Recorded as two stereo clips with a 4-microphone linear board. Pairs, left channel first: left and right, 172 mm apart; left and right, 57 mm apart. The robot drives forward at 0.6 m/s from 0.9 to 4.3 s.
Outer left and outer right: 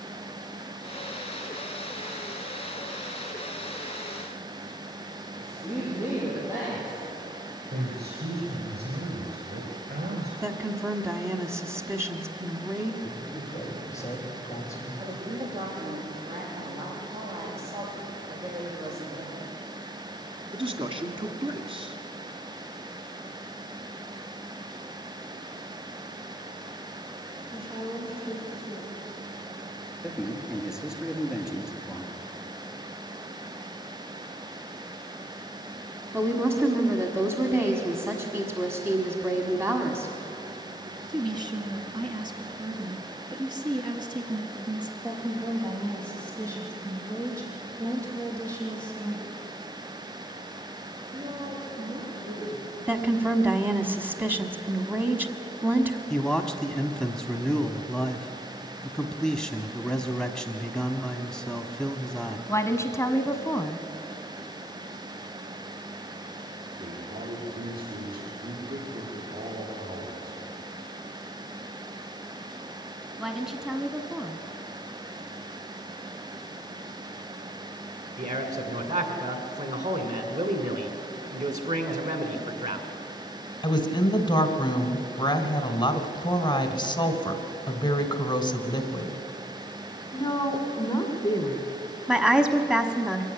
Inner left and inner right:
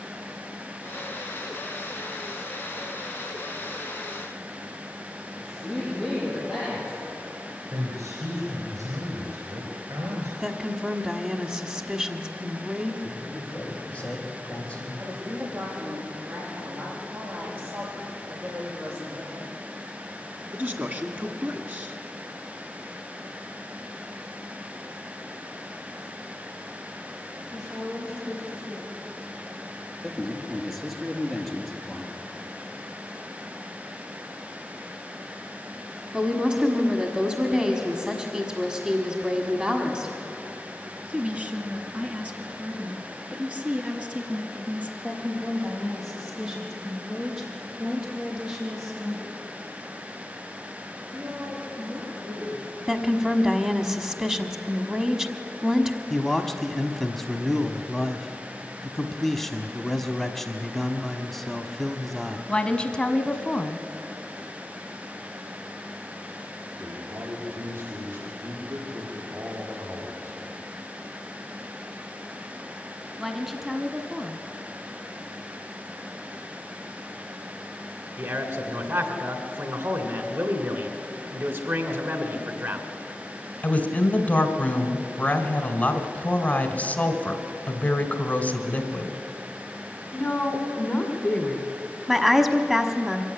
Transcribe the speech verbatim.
That confirmed Diana's suspicions greatly. In the document, the discussion took place. Hickman, in his History of Inventions, one. But we must remember that those were days when such feats were esteemed as brave and valorous. To be sure, I ask your pardon, but you see, I was taking up the piece that confirmed Diana's suspicions and rage went to her additional study. That confirmed Diana's suspicions and rage lent her. He watched the infant's renewal of life, the completion of the resurrection begun by himself fill his eye. Why didn't you tell me before? Why didn't you tell me before? The Arabs of North Africa fling a holy man willy-nilly into a spring as a remedy for drought. I was in the dark room where I had a lot of chloride of sulfur, a very corrosive liquid. No, not really. My eyes were fastened on her.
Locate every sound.
5.4 s a woman speaking: 15° right (ahead or behind), 7.5 m
7.7 s a man speaking: 65° right (ahead or behind), 3.5 m
10.4 s a woman speaking: 15° right (ahead or behind), 1.4 m
13.0 s a man speaking: 20° left (ahead or behind), 7 m
15.0 s a woman speaking: 40° right (ahead or behind), 8.5 m
20.5 s a man speaking: 30° right (ahead or behind), 1.8 m
27.5 s a woman speaking: 10° right (ahead or behind), 9.5 m
30.0 s a man speaking: 5° right (ahead or behind), 3 m
36.1 s a woman speaking: 15° right (ahead or behind), 1.6 m
41.1 s a woman speaking: 25° right (ahead or behind), 2 m
45.0 s a woman speaking: 20° right (ahead or behind), 5.5 m
51.1 s a woman speaking: 40° right (ahead or behind), 8.5 m
52.9 s a woman speaking: 10° right (ahead or behind), 1.2 m
56.1 s a man speaking: 5° left (ahead or behind), 1.0 m
62.5 s a woman speaking: 15° left (ahead or behind), 1.1 m
66.7 s a man speaking: 60° right (ahead or behind), 7 m
73.2 s a woman speaking: 5° right (ahead or behind), 1.1 m
78.2 s a man speaking: 45° right (ahead or behind), 2.5 m
83.6 s a woman speaking: 25° left (ahead or behind), 1.6 m
90.1 s a woman speaking: 25° left (ahead or behind), 1.7 m
92.1 s a woman speaking: 5° right (ahead or behind), 1.0 m